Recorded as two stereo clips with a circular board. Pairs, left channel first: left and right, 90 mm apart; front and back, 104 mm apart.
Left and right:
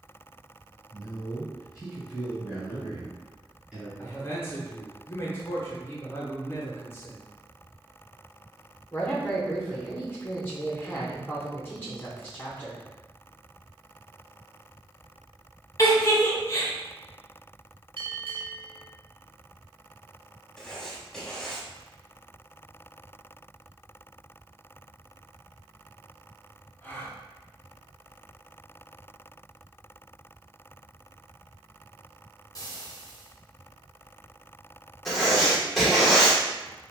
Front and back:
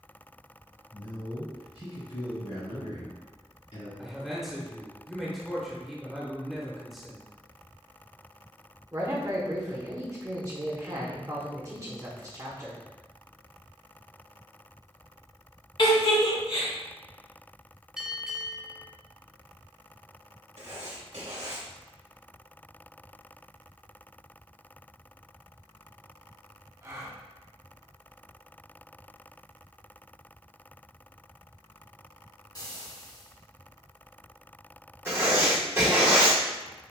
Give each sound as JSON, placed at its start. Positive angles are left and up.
{"t": 0.9, "sound": "a man speaking", "azimuth_deg": 0, "distance_m": 1.7}
{"t": 4.0, "sound": "a man speaking", "azimuth_deg": 90, "distance_m": 0.8}
{"t": 8.9, "sound": "a man speaking", "azimuth_deg": 140, "distance_m": 0.8}
{"t": 15.8, "sound": "a giggle", "azimuth_deg": 35, "distance_m": 0.8}
{"t": 18.0, "sound": "a bell", "azimuth_deg": -95, "distance_m": 0.8}
{"t": 20.6, "sound": "writing", "azimuth_deg": 175, "distance_m": 1.0}
{"t": 26.8, "sound": "a gasp", "azimuth_deg": 140, "distance_m": 0.6}
{"t": 32.5, "sound": "frying", "azimuth_deg": 45, "distance_m": 1.0}
{"t": 35.0, "sound": "writing", "azimuth_deg": 180, "distance_m": 1.2}